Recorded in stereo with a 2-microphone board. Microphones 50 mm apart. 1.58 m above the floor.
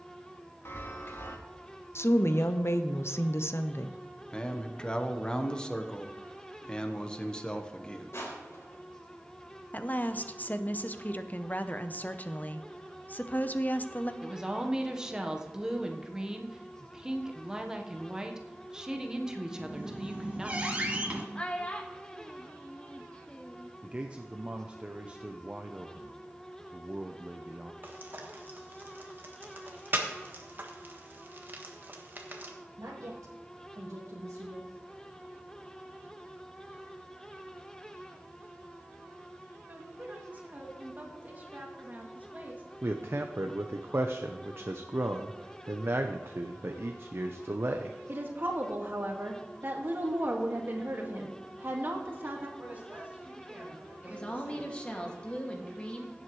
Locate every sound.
0.7 s a chime: 50° left (ahead or behind), 1.3 m
1.9 s a woman speaking: 60° left (ahead or behind), 0.6 m
4.3 s a man speaking: 15° left (ahead or behind), 1.1 m
8.1 s crushing: 60° left (ahead or behind), 3.5 m
9.7 s a woman speaking: 35° left (ahead or behind), 0.7 m
14.2 s a woman speaking: 10° right (ahead or behind), 1.1 m
19.5 s a squeak: 25° right (ahead or behind), 1.6 m
21.4 s a child speaking: 20° left (ahead or behind), 0.5 m
23.8 s a man speaking: 20° right (ahead or behind), 0.6 m
27.8 s frying: 45° right (ahead or behind), 1.5 m
32.8 s a woman speaking: 85° right, 1.4 m
39.7 s a woman speaking: 35° right (ahead or behind), 2.5 m
42.8 s a man speaking: 55° right (ahead or behind), 0.7 m
48.1 s a woman speaking: 40° right (ahead or behind), 1.8 m
52.6 s a man speaking: 35° right (ahead or behind), 5.5 m
54.0 s a woman speaking: 20° left (ahead or behind), 2 m